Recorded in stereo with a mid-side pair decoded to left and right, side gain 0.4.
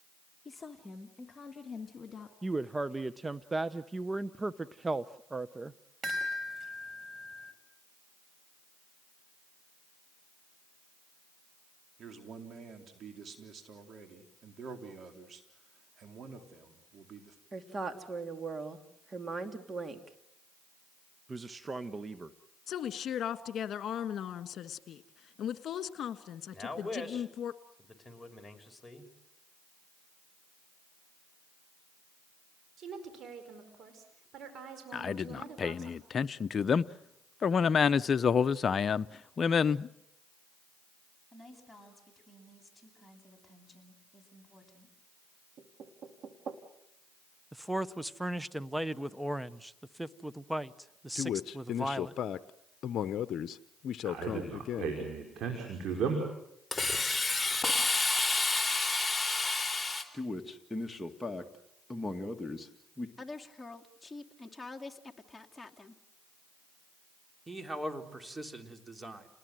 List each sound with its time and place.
0.5 s a woman speaking: 25° left, 1.7 m; by 2.3 s 50° left, 2.5 m
2.4 s a woman speaking: 25° right, 0.8 m
6.0 s a chime: 45° right, 6 m
12.0 s a man speaking: 60° right, 3.5 m
17.5 s a woman speaking: 40° right, 3 m
21.3 s a man speaking: 35° right, 1.1 m
22.7 s a woman speaking: 65° left, 1.5 m
26.5 s a man speaking: 10° left, 5 m
32.8 s a woman speaking: 65° right, 4.5 m
34.9 s a man speaking: 45° left, 0.7 m
41.3 s a woman speaking: 10° left, 8.5 m
45.6 s knocking: 60° right, 2 m
47.5 s a man speaking: 5° right, 1.1 m
51.1 s a man speaking: 65° left, 0.7 m
54.0 s a man speaking: 70° right, 5.5 m
56.7 s a hiss: 15° left, 4 m
60.1 s a man speaking: 10° left, 2 m
63.2 s a woman speaking: 10° left, 2.5 m
67.5 s a man speaking: 20° right, 3.5 m